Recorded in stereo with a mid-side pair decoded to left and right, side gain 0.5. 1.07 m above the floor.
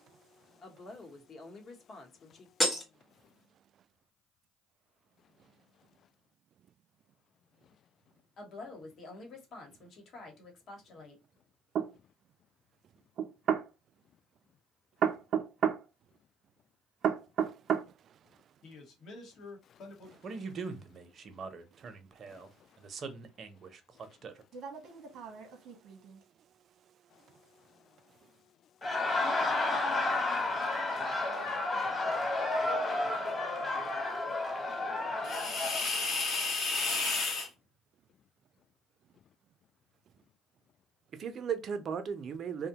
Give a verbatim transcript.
A blow was the only response when she... A blow was the only response when she tried to expostulate. He is Minister Clinical... What are you doing to me? She muttered, turning pale, and a sudden anguish clutched at her. Developing the power of lip reading. If you can lick Ted Barton, you may lick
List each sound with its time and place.
0.6 s a woman speaking: 45° left, 0.9 m
2.6 s breaking glass: 25° left, 1.3 m
8.4 s a woman speaking: 55° left, 1.1 m
11.8 s knocking: 55° right, 0.5 m
18.6 s a man speaking: 60° left, 1.2 m
20.2 s a man speaking: 45° right, 0.7 m
24.5 s a woman speaking: 65° right, 0.9 m
28.8 s laughter: 25° left, 1.2 m
35.2 s a hiss: 55° left, 0.9 m
41.1 s a man speaking: 50° right, 0.6 m